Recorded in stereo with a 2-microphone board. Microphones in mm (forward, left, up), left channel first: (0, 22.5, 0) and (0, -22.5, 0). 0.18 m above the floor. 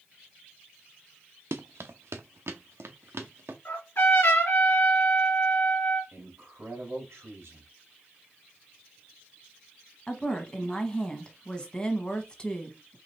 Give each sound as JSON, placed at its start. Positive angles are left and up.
{"t": 1.5, "sound": "running footsteps", "side_deg": -75, "distance_m": 0.8}
{"t": 3.6, "sound": "a trumpet", "side_deg": 60, "distance_m": 3.0}
{"t": 6.1, "sound": "a man speaking", "side_deg": -65, "distance_m": 2.5}
{"t": 10.1, "sound": "a woman speaking", "side_deg": 20, "distance_m": 1.1}